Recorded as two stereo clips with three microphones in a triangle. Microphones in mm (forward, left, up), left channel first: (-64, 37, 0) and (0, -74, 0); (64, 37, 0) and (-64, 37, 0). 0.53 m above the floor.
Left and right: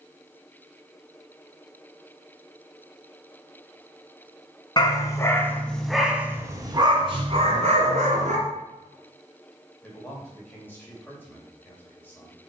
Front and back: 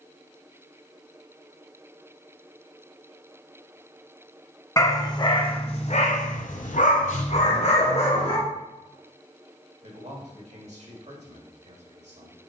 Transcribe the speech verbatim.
It belonged to the king's chief herdsman, answered his son.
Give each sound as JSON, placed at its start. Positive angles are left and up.
{"t": 4.8, "sound": "a dog barking", "azimuth_deg": 65, "distance_m": 1.3}
{"t": 9.8, "sound": "a man speaking", "azimuth_deg": -165, "distance_m": 3.0}